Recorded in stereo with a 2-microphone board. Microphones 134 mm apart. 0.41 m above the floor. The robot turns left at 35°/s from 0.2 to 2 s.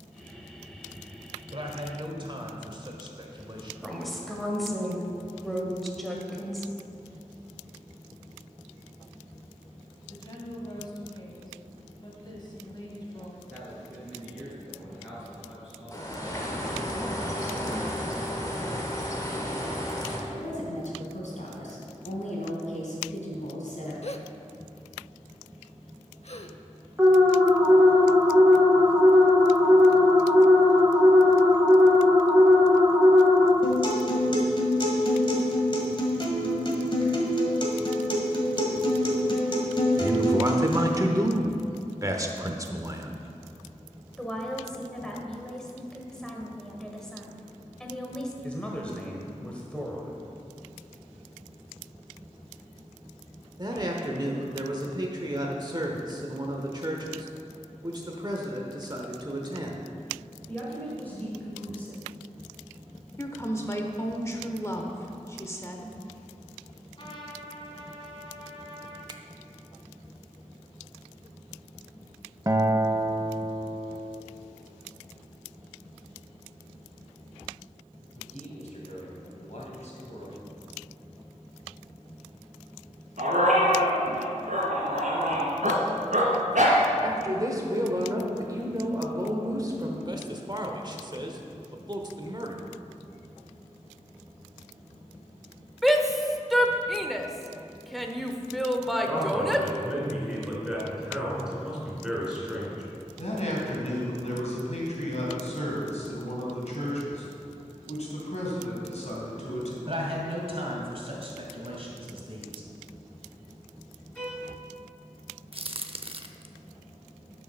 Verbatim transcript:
But I had no time for such speculation. From Wisconsin, wrote Jenkins. The general Rosen case, what's this in Lady's book? That was many years ago when the house was much smaller. I wasn't much of a post office, only an old case of pigeonhole set up. Asked Prince Milan. The wild scene about me lay sleeping silently under the sun, and the only... His mother's name was Thorwald. That afternoon, there was a patriotic service in one of the churches, which the president decided to attend. The argument was deep and lucid. Here comes my own true love, she said. Can you fill my oh, donut? Men behave like that in town. It must be very strange. That afternoon, there was a patriotic service in one of the churches, which the president decided to attend. But I had no time for such speculations as these.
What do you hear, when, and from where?
1.5 s a man speaking: 45° right (ahead or behind), 1.6 m; by 3.7 s 40° right (ahead or behind), 1.6 m
3.8 s a woman speaking: centre (ahead or behind), 1.8 m
10.1 s a woman speaking: 35° left (ahead or behind), 2 m
13.5 s a man speaking: 25° left (ahead or behind), 3 m
15.9 s a bird: 25° left (ahead or behind), 1.6 m
20.3 s a woman speaking: 65° left (ahead or behind), 3 m
24.0 s a gasp: 50° left (ahead or behind), 0.6 m
27.0 s an alarm: 15° right (ahead or behind), 1.5 m
33.6 s a guitar: 40° left (ahead or behind), 1.6 m
40.0 s a man speaking: 25° right (ahead or behind), 0.8 m
44.2 s a woman speaking: 5° left (ahead or behind), 1.7 m
48.4 s a man speaking: 10° left (ahead or behind), 1.3 m
53.6 s a man speaking: 35° right (ahead or behind), 1.0 m
60.5 s a woman speaking: 10° left (ahead or behind), 1.8 m
63.2 s a woman speaking: 20° left (ahead or behind), 1.0 m
67.0 s a trumpet: 40° left (ahead or behind), 2 m
69.1 s a finger snap: 35° right (ahead or behind), 0.7 m
72.5 s a guitar: 25° right (ahead or behind), 0.5 m
78.2 s a man speaking: 60° left (ahead or behind), 2.5 m
83.2 s a dog barking: 70° right (ahead or behind), 2 m
87.0 s a woman speaking: 30° right (ahead or behind), 1.6 m
90.0 s a man speaking: 35° right (ahead or behind), 1.0 m
95.8 s a shout: centre (ahead or behind), 0.9 m
99.1 s a man speaking: 5° right (ahead or behind), 4 m
103.2 s a man speaking: 55° left (ahead or behind), 3 m
109.9 s a man speaking: 45° right (ahead or behind), 2.5 m
114.2 s a violin: 10° left (ahead or behind), 3 m
115.5 s a crack: 45° right (ahead or behind), 0.5 m